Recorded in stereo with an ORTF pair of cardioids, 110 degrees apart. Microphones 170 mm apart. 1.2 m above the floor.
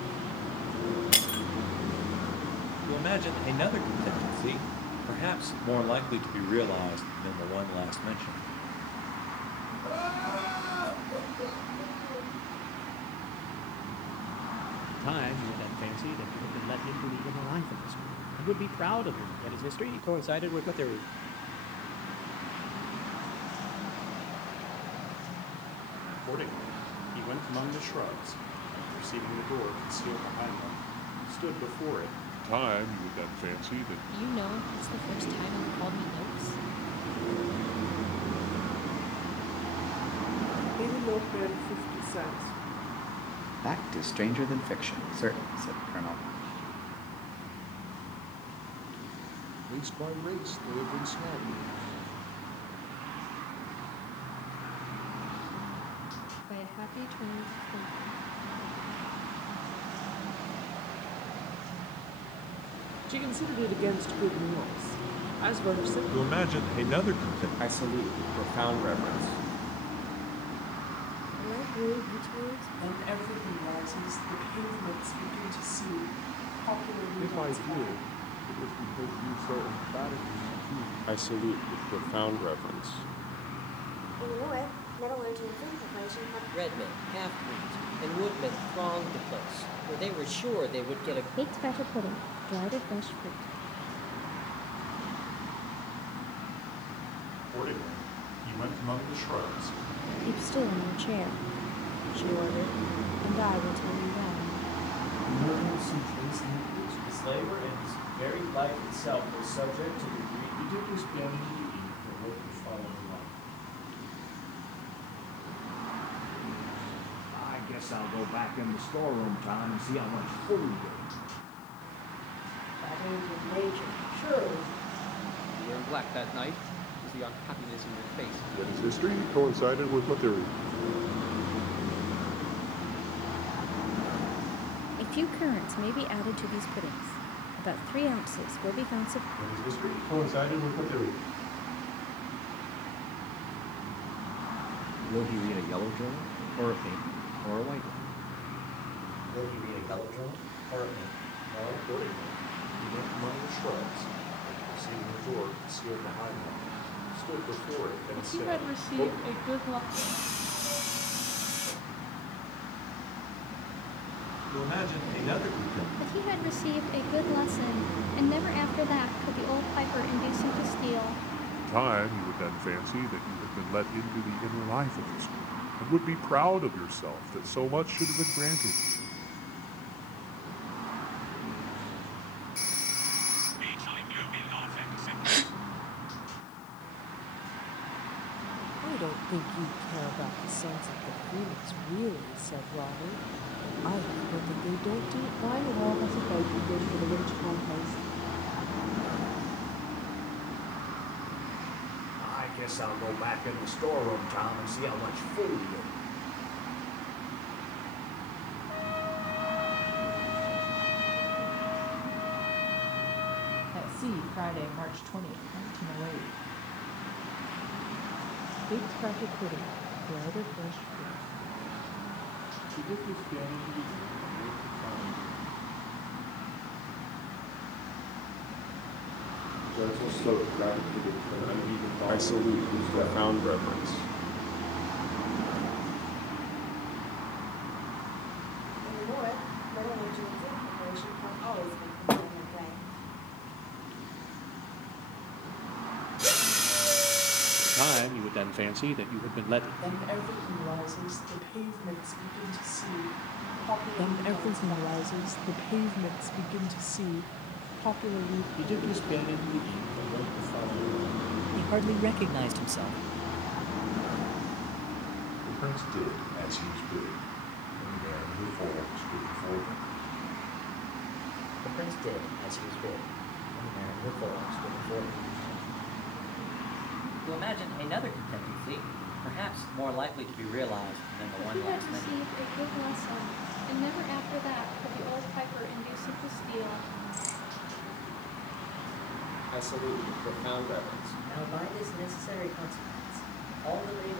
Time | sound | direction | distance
1.1 | breaking glass | 55° left | 2 m
2.9 | a man speaking | 55° left | 2 m
9.8 | crying | 20° left | 8.5 m
14.9 | a man speaking | 45° left | 0.7 m
19.4 | a man speaking | 50° left | 0.9 m
26.3 | a man speaking | 60° left | 3.5 m
32.3 | a man speaking | 40° right | 0.8 m
34.1 | a woman speaking | 30° left | 0.9 m
40.8 | a woman speaking | 10° left | 3 m
43.6 | a man speaking | 5° left | 1.6 m
49.7 | a man speaking | 35° right | 1.3 m
56.5 | a woman speaking | 45° left | 2 m
63.1 | a woman speaking | 35° right | 1.1 m
66.1 | a man speaking | straight ahead | 0.7 m
67.6 | a man speaking | 15° right | 1.9 m
71.4 | a woman speaking | 25° left | 2 m
72.8 | a woman speaking | 60° left | 6.5 m
77.2 | a man speaking | 15° left | 1.2 m
81.1 | a man speaking | 30° left | 0.8 m
84.2 | a woman speaking | 20° left | 4 m
86.5 | a man speaking | straight ahead | 2 m
91.4 | a woman speaking | 5° left | 1.1 m
97.5 | a man speaking | 30° left | 10 m
100.3 | a woman speaking | 35° left | 1.3 m
105.2 | a man speaking | 20° left | 8.5 m
107.0 | a man speaking | 20° left | 7.5 m
110.6 | a man speaking | 35° left | 8 m
117.3 | a man speaking | 65° left | 1.7 m
122.8 | a woman speaking | 35° left | 8 m
125.6 | a man speaking | 5° left | 1.6 m
128.5 | a man speaking | 20° right | 1.3 m
135.0 | a woman speaking | 50° left | 0.8 m
139.4 | a man speaking | 20° left | 8.5 m
145.1 | a man speaking | 10° left | 1.6 m
149.3 | a man speaking | 20° left | 7.5 m
151.9 | a man speaking | 25° left | 5.5 m
158.2 | a woman speaking | 5° right | 2.5 m
159.9 | a drill | 40° left | 9 m
164.5 | a man speaking | 20° left | 9.5 m
166.0 | a woman speaking | 50° left | 1.3 m
171.5 | a man speaking | 15° right | 0.6 m
178.0 | a phone ringing | 55° left | 7.5 m
183.6 | whispering | 45° right | 0.8 m
185.2 | a gasp | 55° right | 1.1 m
188.8 | a woman speaking | 25° left | 0.8 m
195.4 | a woman speaking | 20° left | 2 m
202.2 | a man speaking | 25° left | 5.5 m
208.7 | a trumpet | 35° left | 3.5 m
213.7 | a woman speaking | 10° right | 2 m
218.7 | a woman speaking | 5° left | 1.1 m
222.8 | a man speaking | 10° right | 2 m
229.7 | a man speaking | 65° left | 3.5 m
232.1 | a man speaking | 20° left | 2.5 m
238.8 | a woman speaking | 30° left | 7.5 m
242.1 | a door slam | 10° left | 1.3 m
246.2 | a drill | straight ahead | 1.9 m
247.6 | a man speaking | 40° right | 0.9 m
249.8 | a woman speaking | 25° left | 7.5 m
254.0 | a woman speaking | 55° left | 0.6 m
258.6 | a man speaking | 40° left | 3 m
261.6 | a man speaking | 45° right | 0.6 m
265.4 | a man speaking | 30° left | 6.5 m
271.6 | a man speaking | 25° left | 5.5 m
277.3 | a man speaking | 10° left | 3.5 m
281.4 | a woman speaking | 50° left | 4 m
287.1 | a crack | 15° left | 3 m
289.5 | a man speaking | 35° left | 5 m
291.2 | a man speaking | 15° left | 7.5 m